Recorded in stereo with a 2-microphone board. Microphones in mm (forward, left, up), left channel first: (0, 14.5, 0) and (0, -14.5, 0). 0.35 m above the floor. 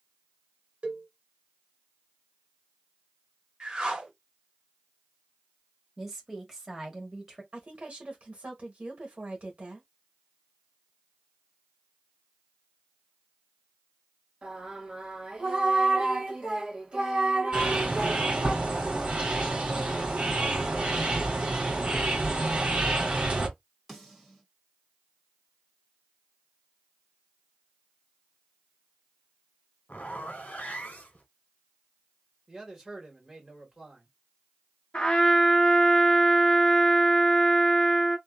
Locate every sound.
0.8 s a cowbell: 35° right (ahead or behind), 1.3 m
3.6 s a whoosh: 30° right (ahead or behind), 1.0 m
6.0 s a woman speaking: 15° right (ahead or behind), 1.3 m
7.5 s a woman speaking: 45° right (ahead or behind), 1.2 m
14.4 s singing: 35° right (ahead or behind), 1.8 m
17.5 s a bird: 35° right (ahead or behind), 1.6 m
23.9 s a snare drum: centre (ahead or behind), 1.7 m
29.9 s a zipper: 70° left (ahead or behind), 1.1 m
32.5 s a man speaking: 15° right (ahead or behind), 1.5 m
34.9 s a trumpet: 35° left (ahead or behind), 0.9 m